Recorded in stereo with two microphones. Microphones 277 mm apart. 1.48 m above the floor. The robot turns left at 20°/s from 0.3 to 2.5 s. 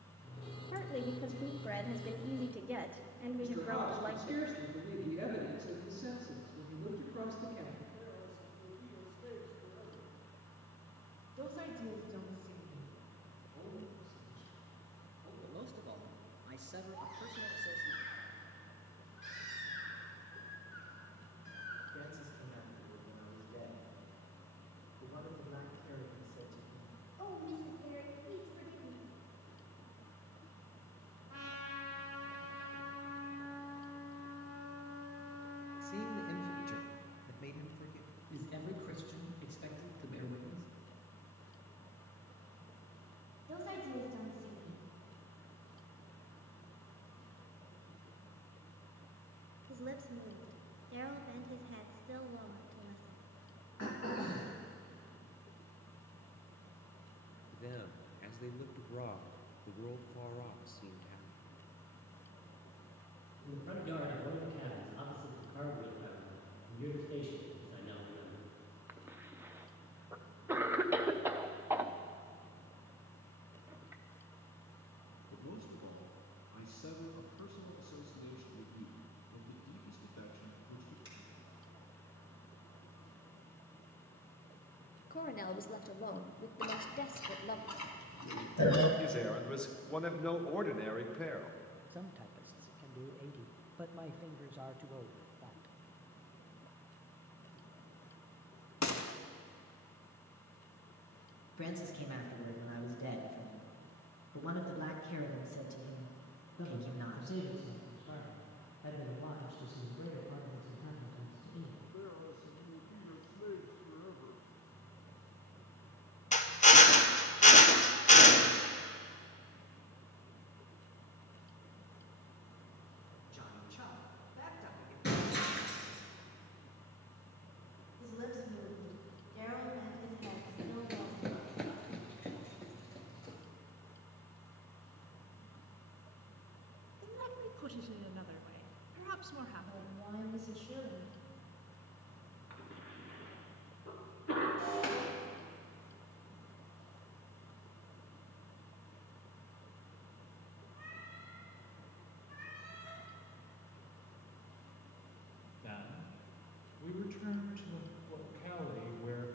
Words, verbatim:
Partly because wheat bread has been easy to get, and we have mister grown to Hodge could like it. scarcely believe the evidence of his senses when he looked across the counter. There are some torpedo steaks forever. Those ideas don't suit me. Only a suggestion. But Only. most of all, I sever a personal association. Francis came after me when I was dead. The one in the black carriage said to me, "Oh, Missus Barrett, please forgive me." Seeing the infant journey had made him forgive her. Is every Christian expected to bear witness? Those ideas don't suit me. His lips moved. Darrell bent his head still lower to listen. To them, as they looked abroad, the world far off seemed happy. In the front yard of one of the cabins opposite the cargo department, near the station, as I now remember. But most of all, I sever a personal association with you of the deepest affection which could. Coronel was left alone with the most desperate lover. His errand was one of no ordinary peril. Some typists can do eighty, but my fingers are too old for that. Francis came afterward when I was dead from England. But one of the black carriers said to him, "Can you not?" To save himself from starving, had been obliged to send the greater part of its inhabitants to England. There are some torpedo slaves forever. Johnny Chuck backed up against His lips moved. Darrell bent his head still lower. Let me put it in another way, perhaps more happily. But why, Missus Shirley? Now, we return to the locality where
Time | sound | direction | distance
0.7 | a woman speaking | 30° left | 0.8 m
3.4 | a woman speaking | 40° right (ahead or behind) | 3.5 m
7.9 | a man speaking | 40° left (ahead or behind) | 3 m
11.4 | a woman speaking | 20° right (ahead or behind) | 1.6 m
13.5 | a man speaking | 10° right (ahead or behind) | 3 m
15.4 | a man speaking | 40° right (ahead or behind) | 0.7 m
16.9 | a baby crying | 30° left (ahead or behind) | 4 m
21.9 | a man speaking | 85° left | 3 m
27.2 | a woman speaking | 25° left (ahead or behind) | 2.5 m
31.3 | a trumpet | 60° left (ahead or behind) | 2.5 m
35.8 | a man speaking | 35° left (ahead or behind) | 0.9 m
38.3 | a man speaking | 40° left (ahead or behind) | 1.8 m
43.5 | a woman speaking | 20° right (ahead or behind) | 2 m
49.7 | a woman speaking | 45° right (ahead or behind) | 0.8 m
53.8 | throat clearing | 65° left (ahead or behind) | 2 m
57.5 | a man speaking | 30° left (ahead or behind) | 0.6 m
63.4 | a man speaking | 30° left (ahead or behind) | 2 m
68.9 | a cough | 10° right (ahead or behind) | 0.7 m
75.3 | a man speaking | 70° left (ahead or behind) | 0.8 m
81.0 | a finger snap | 15° right (ahead or behind) | 3 m
85.1 | a woman speaking | 30° left (ahead or behind) | 0.6 m
86.6 | chewing | 85° left | 0.9 m
89.0 | a man speaking | 5° left (ahead or behind) | 1.0 m
91.9 | a man speaking | 5° right (ahead or behind) | 0.5 m
98.8 | a gunshot | 80° left | 0.6 m
101.6 | a man speaking | 80° left | 1.5 m
106.6 | a man speaking | 65° left (ahead or behind) | 1.3 m
111.9 | a man speaking | 90° left | 0.5 m
116.3 | a drill | 25° left (ahead or behind) | 0.5 m
123.3 | a man speaking | 65° left (ahead or behind) | 2.5 m
125.0 | breaking glass | 40° left (ahead or behind) | 2 m
128.0 | a woman speaking | 25° left (ahead or behind) | 4 m
130.2 | running footsteps | 10° right (ahead or behind) | 1.7 m
137.0 | a woman speaking | 60° right (ahead or behind) | 0.6 m
139.5 | a woman speaking | centre (ahead or behind) | 1.4 m
142.5 | a cough | 60° left (ahead or behind) | 3.5 m
144.6 | breaking glass | 30° left (ahead or behind) | 2 m
150.7 | a cat meowing | 65° left (ahead or behind) | 3 m
155.6 | a man speaking | 30° left (ahead or behind) | 1.3 m